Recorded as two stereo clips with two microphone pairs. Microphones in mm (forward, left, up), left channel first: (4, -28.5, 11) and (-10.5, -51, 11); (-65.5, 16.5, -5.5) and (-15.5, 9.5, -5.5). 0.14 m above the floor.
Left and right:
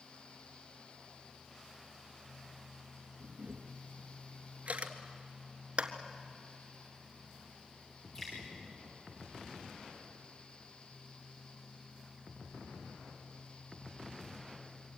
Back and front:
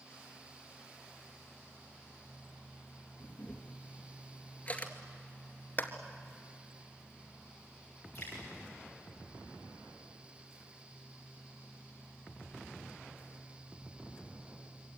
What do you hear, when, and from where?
3.2 s a camera shutter: 130° right, 2 m
5.8 s a clap: 150° right, 1.6 m
8.2 s dripping: 120° left, 8.5 m